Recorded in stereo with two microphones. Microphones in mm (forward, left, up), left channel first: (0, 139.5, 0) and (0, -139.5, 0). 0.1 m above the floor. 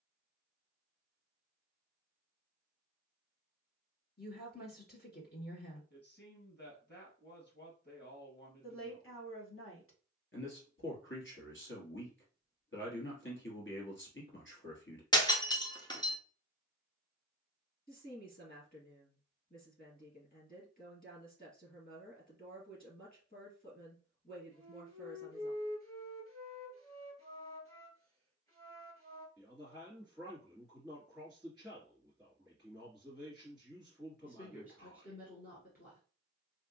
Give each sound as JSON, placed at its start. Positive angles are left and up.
{"t": 4.2, "sound": "a woman speaking", "side_deg": 35, "distance_m": 1.7}
{"t": 5.9, "sound": "a man speaking", "side_deg": 35, "distance_m": 2.0}
{"t": 8.6, "sound": "a woman speaking", "side_deg": 50, "distance_m": 1.7}
{"t": 10.3, "sound": "a man speaking", "side_deg": 45, "distance_m": 1.6}
{"t": 15.1, "sound": "breaking glass", "side_deg": 15, "distance_m": 1.0}
{"t": 17.9, "sound": "a woman speaking", "side_deg": 30, "distance_m": 2.0}
{"t": 24.5, "sound": "a flute", "side_deg": 15, "distance_m": 1.3}
{"t": 29.4, "sound": "a man speaking", "side_deg": 0, "distance_m": 1.8}
{"t": 34.2, "sound": "a woman speaking", "side_deg": 30, "distance_m": 1.6}